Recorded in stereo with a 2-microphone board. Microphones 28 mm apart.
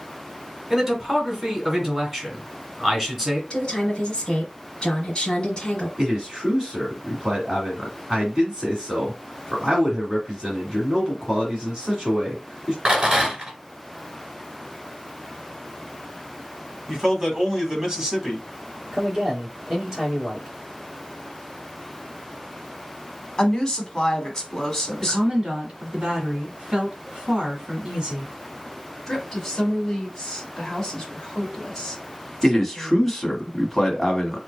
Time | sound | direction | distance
0.7 | a man speaking | 10° right (ahead or behind) | 2 m
3.5 | a woman speaking | 25° left (ahead or behind) | 1.5 m
6.0 | a man speaking | 30° right (ahead or behind) | 1.6 m
12.8 | a rattle | 35° right (ahead or behind) | 3 m
16.9 | a man speaking | 20° right (ahead or behind) | 1.1 m
18.9 | a man speaking | 30° right (ahead or behind) | 2.5 m
23.4 | a woman speaking | 25° left (ahead or behind) | 1.5 m
25.0 | a woman speaking | 30° right (ahead or behind) | 1.8 m
29.1 | a woman speaking | 10° left (ahead or behind) | 1.7 m
32.4 | a man speaking | 10° left (ahead or behind) | 1.2 m